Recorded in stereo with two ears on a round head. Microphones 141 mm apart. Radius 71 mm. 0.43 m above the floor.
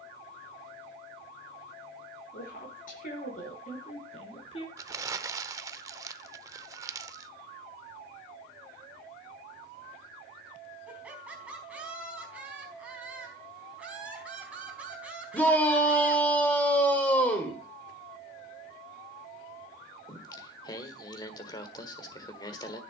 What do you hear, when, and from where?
2.3 s a woman speaking: 55° left (ahead or behind), 6 m; by 4.7 s 35° left (ahead or behind), 5 m
4.8 s crumpling: 20° right (ahead or behind), 0.7 m
10.9 s laughter: 10° right (ahead or behind), 4.5 m
15.3 s a shout: 10° left (ahead or behind), 1.8 m
20.1 s singing: 25° left (ahead or behind), 1.4 m